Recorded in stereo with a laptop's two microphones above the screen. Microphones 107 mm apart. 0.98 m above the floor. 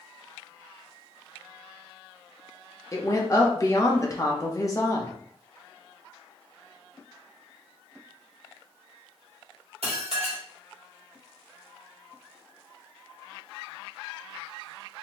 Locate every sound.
2.9 s a woman speaking: 30° left (ahead or behind), 0.8 m
9.8 s dishes clattering: 70° right (ahead or behind), 1.3 m